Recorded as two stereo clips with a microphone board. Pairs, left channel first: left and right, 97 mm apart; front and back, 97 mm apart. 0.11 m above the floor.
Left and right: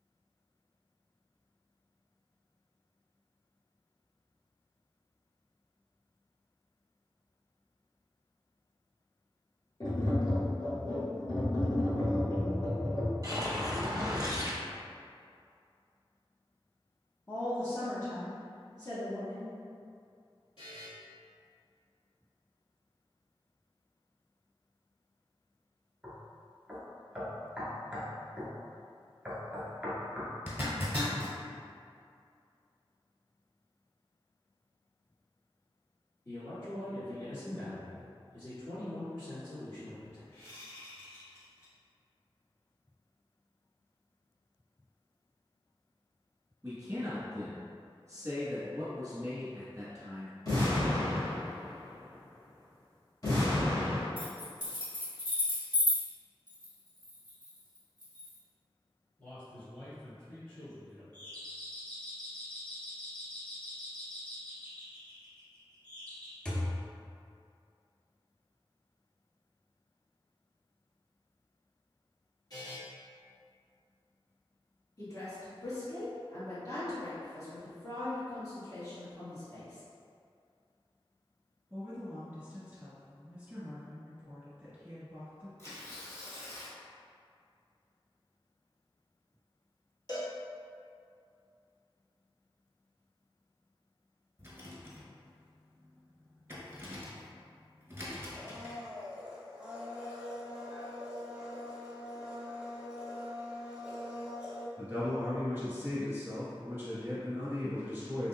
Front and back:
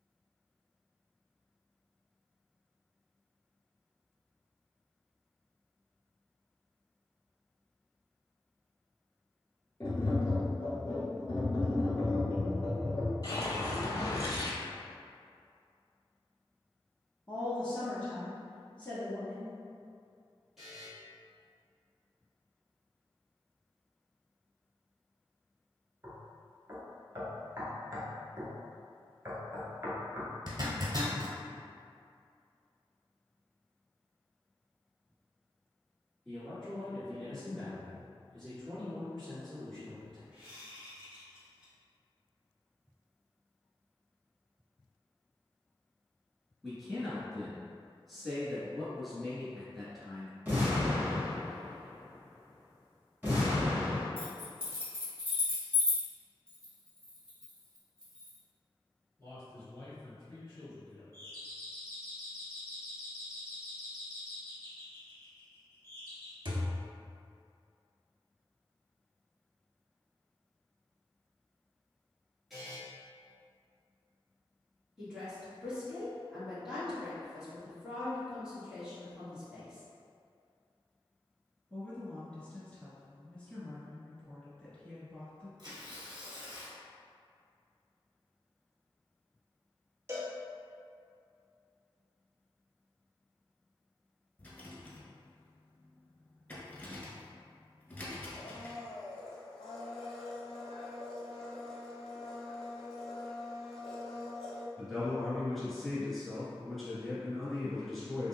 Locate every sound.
9.8 s tapping: 55° left, 1.5 m
13.2 s a whoosh: 40° right, 0.6 m
17.3 s a woman speaking: 65° left, 1.4 m
20.6 s a buzzer: 95° left, 2.0 m
26.0 s knocking: 160° right, 0.9 m
30.5 s a zipper: 155° right, 0.9 m
36.2 s a man speaking: 85° left, 1.9 m
40.3 s a whoosh: 110° left, 2.0 m
46.6 s a man speaking: 95° right, 1.2 m
50.5 s an explosion: 115° left, 1.9 m
54.2 s keys jangling: 65° left, 1.9 m
56.5 s keys jangling: 80° left, 1.4 m
59.2 s a man speaking: 35° left, 1.9 m
61.1 s a doorbell: 30° left, 1.7 m
66.5 s a thud: 165° left, 0.7 m
72.5 s a buzzer: 90° left, 1.5 m
75.0 s a woman speaking: 105° left, 1.8 m
81.7 s a woman speaking: 55° right, 1.2 m
85.6 s tearing paper: 145° left, 1.2 m
90.1 s a cowbell: 125° left, 0.7 m
94.4 s a rattle: 55° right, 0.7 m
98.3 s a blender: 15° right, 1.0 m
104.8 s a man speaking: 90° right, 1.2 m